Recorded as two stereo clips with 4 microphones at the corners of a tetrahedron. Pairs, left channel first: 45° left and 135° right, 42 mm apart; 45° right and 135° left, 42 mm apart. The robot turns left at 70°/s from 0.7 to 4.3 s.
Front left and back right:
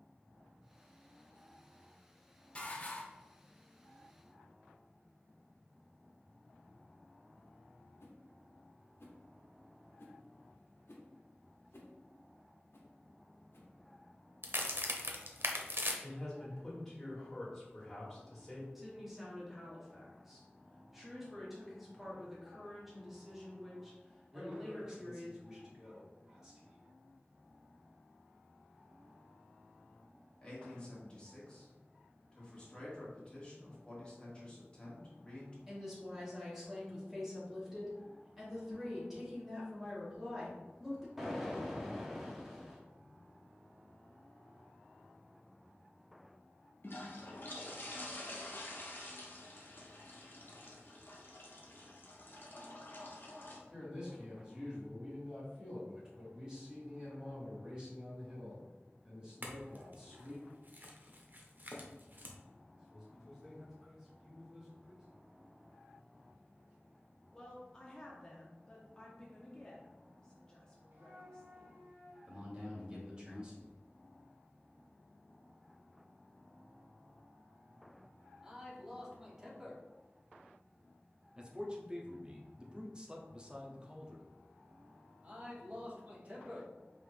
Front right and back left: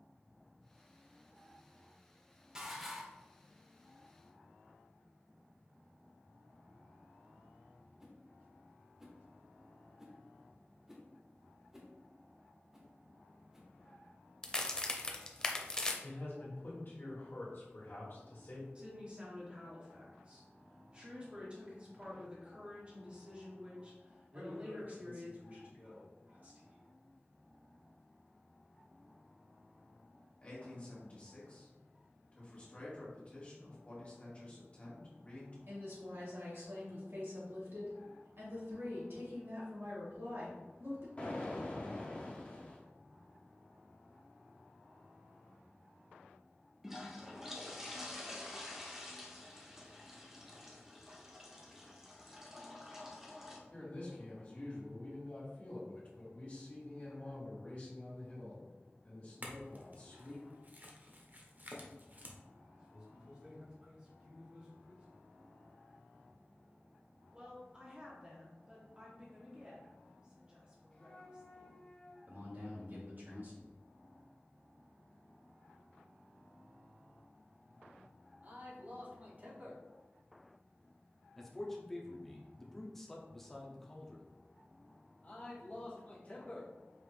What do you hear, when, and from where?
2.5 s dishes clattering: 80° left, 0.6 m; by 3.3 s 25° left, 0.6 m
8.0 s a whoosh: 60° left, 0.7 m
14.4 s a crack: 115° right, 0.5 m
16.0 s a man speaking: 45° right, 1.6 m
18.8 s a woman speaking: 150° left, 1.0 m
24.3 s a man speaking: 150° left, 1.7 m
30.4 s a man speaking: 5° right, 1.4 m
35.7 s a woman speaking: 140° left, 1.9 m
41.2 s an explosion: 60° right, 0.9 m
46.8 s a toilet flushing: 60° left, 0.8 m
53.7 s a man speaking: 80° right, 1.5 m
59.4 s a clink: 175° right, 0.6 m
62.8 s a man speaking: 160° left, 1.3 m
67.3 s a woman speaking: 100° left, 0.7 m
70.9 s a flute: 110° right, 1.2 m
72.3 s a man speaking: 160° left, 1.9 m
78.4 s a man speaking: 155° left, 0.9 m
81.4 s a man speaking: 120° right, 0.6 m
85.2 s a man speaking: 95° right, 1.3 m